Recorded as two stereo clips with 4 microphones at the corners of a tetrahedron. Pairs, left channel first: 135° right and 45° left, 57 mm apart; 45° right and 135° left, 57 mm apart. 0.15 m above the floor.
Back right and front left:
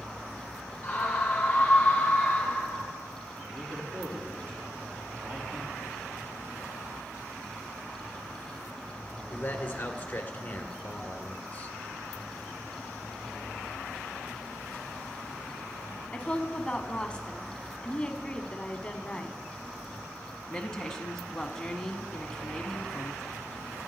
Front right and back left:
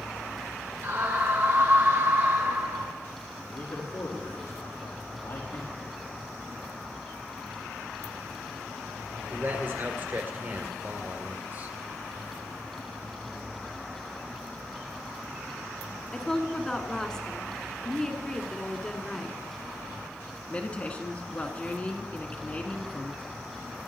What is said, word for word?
He let his outstretched hand fall on us. I told him about Rasta, and he agreed that I had done right. Meditations while journeying in a Canadian canoe.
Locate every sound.
0.8 s a scream: 145° left, 4 m; by 2.9 s 150° left, 5 m
3.5 s a man speaking: 10° right, 5.5 m
9.3 s a man speaking: 170° left, 2.5 m
16.1 s a woman speaking: 105° right, 1.6 m
20.5 s a woman speaking: 70° right, 1.3 m